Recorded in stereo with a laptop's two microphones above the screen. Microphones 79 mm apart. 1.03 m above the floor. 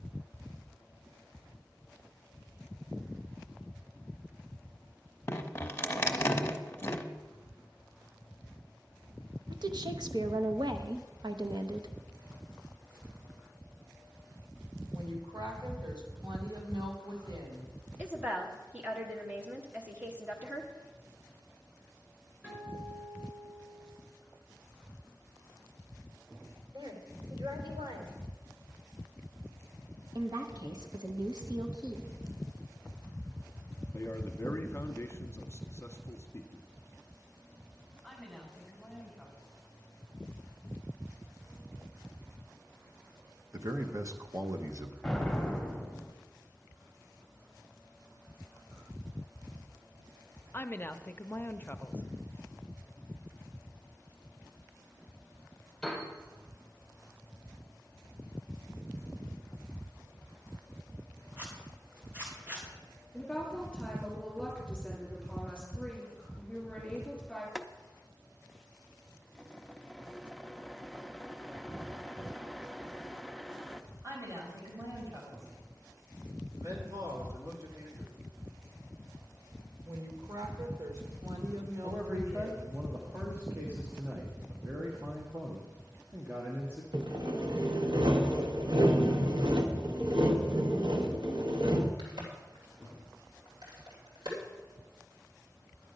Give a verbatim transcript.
Did Shakespeare run away? I demanded. When you crack it, there's plenty of milk within. Isabel, he uttered in amazement as he hastened up to her. There, the driving wire. In that case, it's a new steel key. They are the very foundations of successful speaking. I'm announcing land cover. The very best qualities of I may now think of my own troubles. In about no time, a little luck descended upon us three. We were enabled by... I may now think of my own troubles. Then paused and looked at me. When you crack it, there's plenty of milk. However, he tried one of the hardest cases tonight, a very fine pony, and got an insect.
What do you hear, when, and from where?
5.3 s dripping: 30° left (ahead or behind), 0.9 m
9.5 s a woman speaking: 60° right (ahead or behind), 0.8 m
14.9 s a woman speaking: 75° right (ahead or behind), 3 m
18.0 s a woman speaking: 20° right (ahead or behind), 1.2 m
22.4 s a guitar: 20° right (ahead or behind), 6 m
26.7 s a woman speaking: 85° right, 3.5 m
30.1 s a woman speaking: 55° right (ahead or behind), 1.4 m
33.9 s a man speaking: 35° left (ahead or behind), 0.9 m
38.0 s a woman speaking: 15° right (ahead or behind), 5 m
43.5 s a man speaking: 45° right (ahead or behind), 0.8 m
45.0 s an explosion: 5° left (ahead or behind), 1.5 m
50.5 s a woman speaking: 25° left (ahead or behind), 0.6 m
55.8 s a piano: 5° left (ahead or behind), 4 m
61.4 s a zipper: 25° right (ahead or behind), 1.9 m
63.1 s a woman speaking: 10° left (ahead or behind), 2.5 m
67.5 s boiling: 5° right (ahead or behind), 0.6 m
74.0 s a woman speaking: 50° right (ahead or behind), 4 m
76.5 s a man speaking: 45° right (ahead or behind), 3 m
79.8 s a woman speaking: 60° right (ahead or behind), 1.6 m
81.8 s a man speaking: 35° right (ahead or behind), 1.1 m
86.9 s sawing: 75° right (ahead or behind), 1.0 m
92.0 s a crack: 70° right (ahead or behind), 3 m